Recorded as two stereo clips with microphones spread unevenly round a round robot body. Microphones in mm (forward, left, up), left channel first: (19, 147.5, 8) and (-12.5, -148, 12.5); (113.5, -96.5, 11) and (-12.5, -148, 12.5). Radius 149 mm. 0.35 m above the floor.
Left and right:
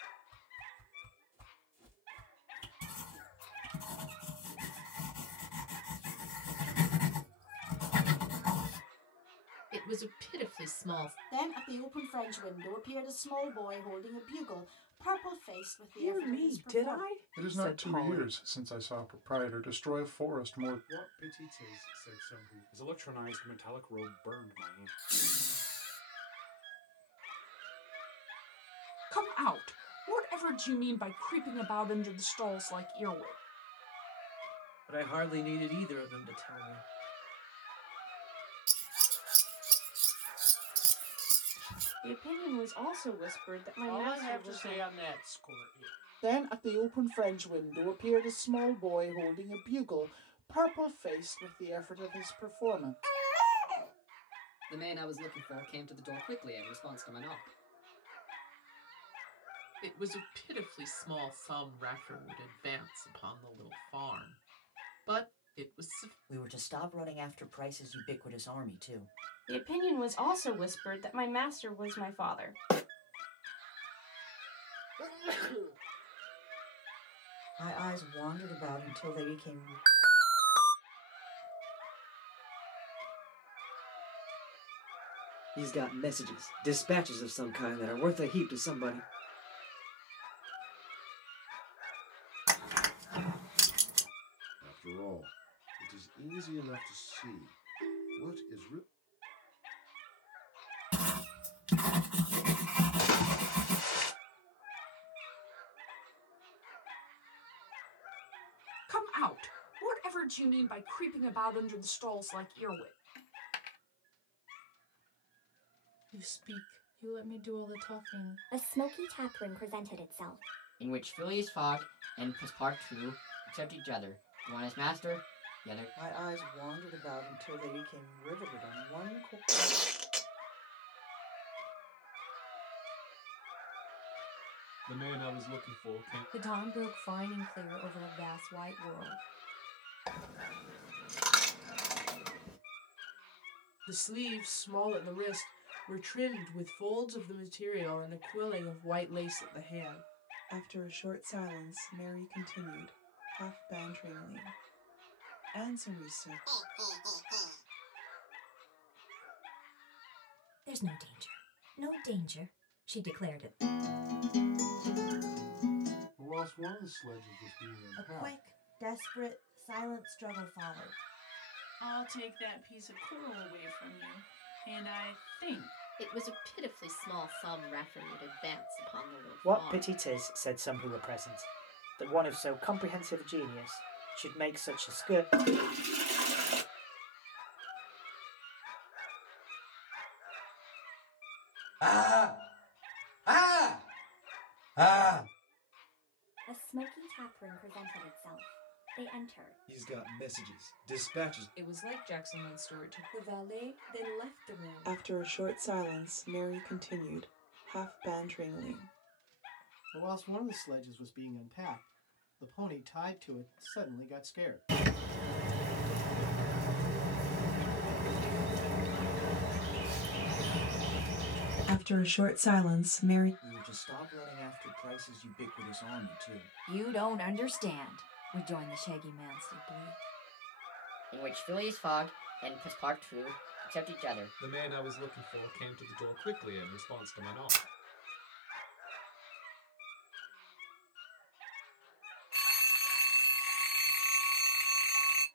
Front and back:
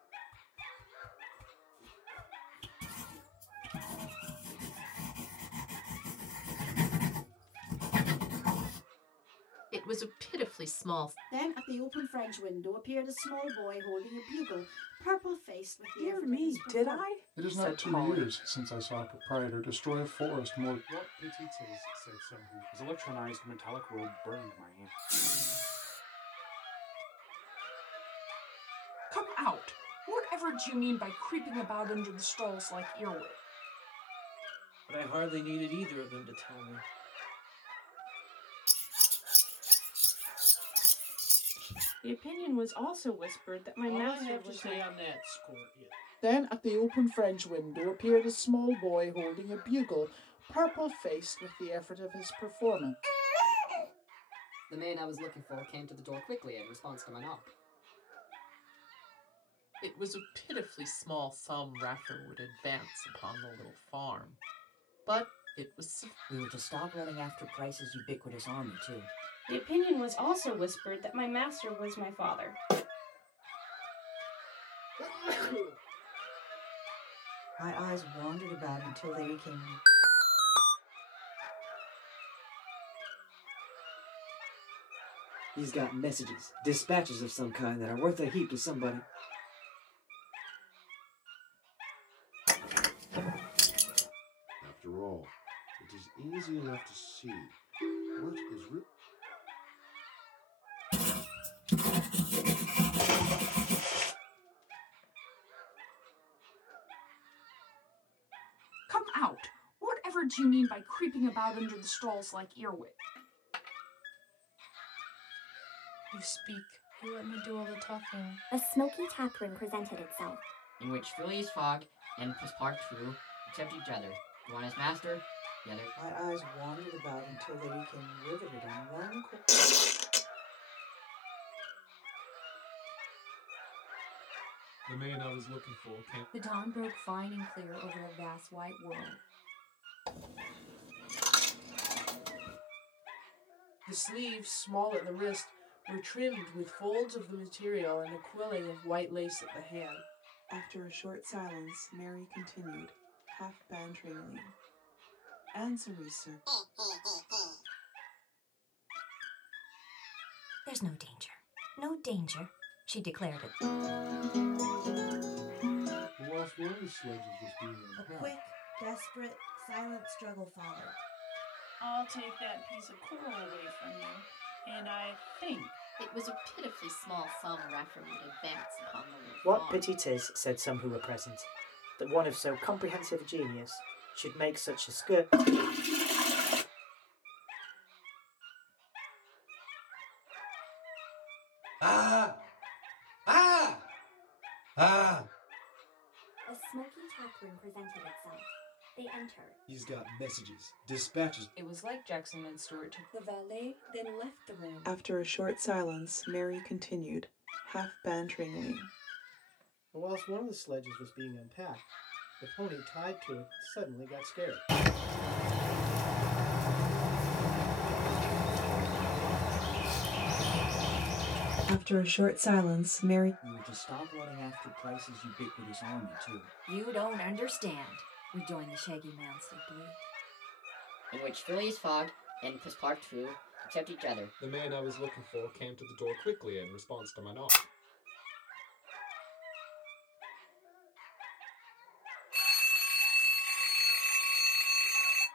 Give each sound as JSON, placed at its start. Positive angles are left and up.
{"t": 0.3, "sound": "a whoosh", "azimuth_deg": -175, "distance_m": 1.9}
{"t": 2.8, "sound": "writing", "azimuth_deg": 70, "distance_m": 1.3}
{"t": 9.7, "sound": "a woman speaking", "azimuth_deg": -60, "distance_m": 1.4}
{"t": 11.3, "sound": "a woman speaking", "azimuth_deg": 155, "distance_m": 1.9}
{"t": 16.0, "sound": "a woman speaking", "azimuth_deg": 20, "distance_m": 0.8}
{"t": 17.4, "sound": "a man speaking", "azimuth_deg": -160, "distance_m": 1.5}
{"t": 20.9, "sound": "a man speaking", "azimuth_deg": 135, "distance_m": 2.5}
{"t": 22.7, "sound": "a man speaking", "azimuth_deg": 95, "distance_m": 1.5}
{"t": 25.0, "sound": "laughter", "azimuth_deg": 135, "distance_m": 2.5}
{"t": 29.1, "sound": "a woman speaking", "azimuth_deg": 135, "distance_m": 1.0}
{"t": 34.9, "sound": "a woman speaking", "azimuth_deg": 165, "distance_m": 1.7}
{"t": 38.7, "sound": "scissors", "azimuth_deg": -120, "distance_m": 0.6}
{"t": 42.0, "sound": "a woman speaking", "azimuth_deg": -40, "distance_m": 1.0}
{"t": 43.9, "sound": "a woman speaking", "azimuth_deg": 170, "distance_m": 2.0}
{"t": 46.2, "sound": "a woman speaking", "azimuth_deg": -45, "distance_m": 1.0}
{"t": 53.0, "sound": "a baby crying", "azimuth_deg": 180, "distance_m": 1.8}
{"t": 54.7, "sound": "a man speaking", "azimuth_deg": 135, "distance_m": 2.0}
{"t": 59.8, "sound": "a woman speaking", "azimuth_deg": -115, "distance_m": 1.0}
{"t": 66.3, "sound": "a man speaking", "azimuth_deg": 85, "distance_m": 1.4}
{"t": 69.5, "sound": "a woman speaking", "azimuth_deg": 165, "distance_m": 2.0}
{"t": 72.7, "sound": "a bird", "azimuth_deg": 165, "distance_m": 1.1}
{"t": 75.0, "sound": "a sneeze", "azimuth_deg": -145, "distance_m": 1.0}
{"t": 77.6, "sound": "a woman speaking", "azimuth_deg": 155, "distance_m": 2.0}
{"t": 79.9, "sound": "an alarm", "azimuth_deg": -135, "distance_m": 0.8}
{"t": 85.6, "sound": "a man speaking", "azimuth_deg": 170, "distance_m": 0.8}
{"t": 92.5, "sound": "crushing", "azimuth_deg": -175, "distance_m": 1.0}
{"t": 94.6, "sound": "a man speaking", "azimuth_deg": 135, "distance_m": 2.0}
{"t": 97.8, "sound": "a ringtone", "azimuth_deg": 170, "distance_m": 1.4}
{"t": 100.9, "sound": "writing", "azimuth_deg": 180, "distance_m": 1.1}
{"t": 103.0, "sound": "a splash", "azimuth_deg": 145, "distance_m": 2.0}
{"t": 108.9, "sound": "a woman speaking", "azimuth_deg": 85, "distance_m": 1.7}
{"t": 113.2, "sound": "a dropped coin", "azimuth_deg": 90, "distance_m": 0.6}
{"t": 116.1, "sound": "a woman speaking", "azimuth_deg": -65, "distance_m": 1.0}
{"t": 118.5, "sound": "a woman speaking", "azimuth_deg": -35, "distance_m": 0.9}
{"t": 120.8, "sound": "a man speaking", "azimuth_deg": 125, "distance_m": 1.9}
{"t": 126.0, "sound": "a woman speaking", "azimuth_deg": -175, "distance_m": 1.1}
{"t": 129.5, "sound": "tearing paper", "azimuth_deg": -10, "distance_m": 0.5}
{"t": 134.9, "sound": "a man speaking", "azimuth_deg": 140, "distance_m": 2.5}
{"t": 136.3, "sound": "a woman speaking", "azimuth_deg": 125, "distance_m": 1.0}
{"t": 140.1, "sound": "a dropped coin", "azimuth_deg": 175, "distance_m": 0.6}
{"t": 143.9, "sound": "a woman speaking", "azimuth_deg": 110, "distance_m": 1.6}
{"t": 150.5, "sound": "a woman speaking", "azimuth_deg": 135, "distance_m": 1.8}
{"t": 156.5, "sound": "laughter", "azimuth_deg": -155, "distance_m": 1.0}
{"t": 160.7, "sound": "a woman speaking", "azimuth_deg": -60, "distance_m": 1.1}
{"t": 163.6, "sound": "a guitar", "azimuth_deg": 135, "distance_m": 1.6}
{"t": 166.2, "sound": "a man speaking", "azimuth_deg": 155, "distance_m": 2.0}
{"t": 168.0, "sound": "a woman speaking", "azimuth_deg": -175, "distance_m": 2.0}
{"t": 171.8, "sound": "a woman speaking", "azimuth_deg": 135, "distance_m": 2.0}
{"t": 176.0, "sound": "a woman speaking", "azimuth_deg": 145, "distance_m": 1.1}
{"t": 179.4, "sound": "a man speaking", "azimuth_deg": -140, "distance_m": 0.8}
{"t": 185.3, "sound": "a toilet flushing", "azimuth_deg": -160, "distance_m": 1.2}
{"t": 191.8, "sound": "a scream", "azimuth_deg": 165, "distance_m": 2.0}
{"t": 196.5, "sound": "a woman speaking", "azimuth_deg": 160, "distance_m": 1.4}
{"t": 199.7, "sound": "a man speaking", "azimuth_deg": -155, "distance_m": 1.6}
{"t": 201.6, "sound": "a woman speaking", "azimuth_deg": 90, "distance_m": 1.6}
{"t": 203.1, "sound": "a woman speaking", "azimuth_deg": -170, "distance_m": 2.0}
{"t": 204.8, "sound": "a woman speaking", "azimuth_deg": -50, "distance_m": 0.8}
{"t": 209.9, "sound": "a man speaking", "azimuth_deg": 135, "distance_m": 1.8}
{"t": 214.7, "sound": "a bird", "azimuth_deg": -70, "distance_m": 1.1}
{"t": 221.7, "sound": "a woman speaking", "azimuth_deg": 125, "distance_m": 1.6}
{"t": 223.4, "sound": "a man speaking", "azimuth_deg": 100, "distance_m": 1.3}
{"t": 226.7, "sound": "a woman speaking", "azimuth_deg": 130, "distance_m": 0.9}
{"t": 231.1, "sound": "a man speaking", "azimuth_deg": 180, "distance_m": 1.4}
{"t": 234.4, "sound": "a man speaking", "azimuth_deg": 50, "distance_m": 1.4}
{"t": 237.5, "sound": "a thud", "azimuth_deg": -60, "distance_m": 0.8}
{"t": 242.3, "sound": "a phone ringing", "azimuth_deg": 105, "distance_m": 1.2}